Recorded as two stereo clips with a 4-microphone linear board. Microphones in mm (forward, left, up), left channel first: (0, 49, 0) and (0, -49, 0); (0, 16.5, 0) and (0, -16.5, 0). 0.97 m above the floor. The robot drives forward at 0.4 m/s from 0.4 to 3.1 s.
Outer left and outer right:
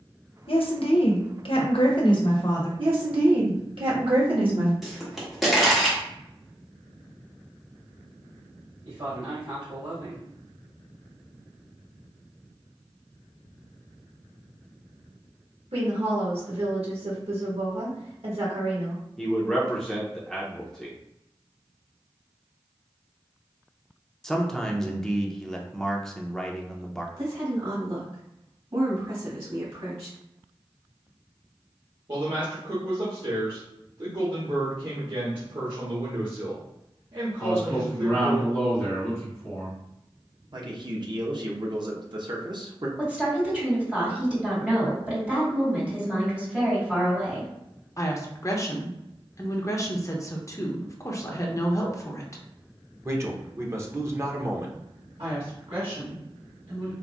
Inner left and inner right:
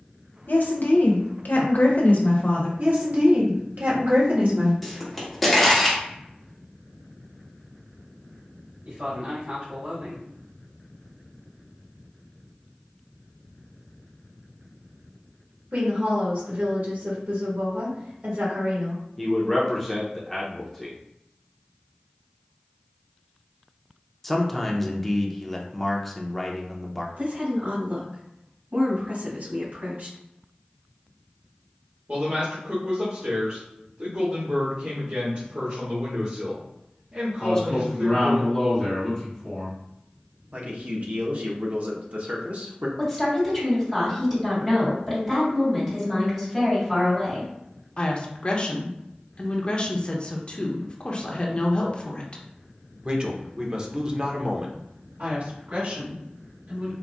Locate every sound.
0.5 s a woman speaking: 65° left (ahead or behind), 0.7 m; by 2.7 s 40° left (ahead or behind), 1.0 m
2.8 s a woman speaking: 65° right (ahead or behind), 1.4 m
4.8 s a pop: centre (ahead or behind), 1.1 m
8.8 s a man speaking: 70° right (ahead or behind), 1.6 m
15.7 s a woman speaking: 75° right (ahead or behind), 1.7 m
19.2 s a man speaking: 5° left (ahead or behind), 0.6 m
24.2 s a man speaking: 5° left (ahead or behind), 0.5 m
27.2 s a woman speaking: 65° right (ahead or behind), 1.8 m
32.1 s a man speaking: 50° right (ahead or behind), 1.2 m
37.4 s a man speaking: 20° left (ahead or behind), 1.6 m
40.5 s a man speaking: 50° right (ahead or behind), 0.8 m
43.0 s a woman speaking: 15° right (ahead or behind), 1.9 m
48.0 s a woman speaking: 30° left (ahead or behind), 0.7 m
53.0 s a man speaking: 30° right (ahead or behind), 0.7 m
55.2 s a woman speaking: 70° right (ahead or behind), 1.9 m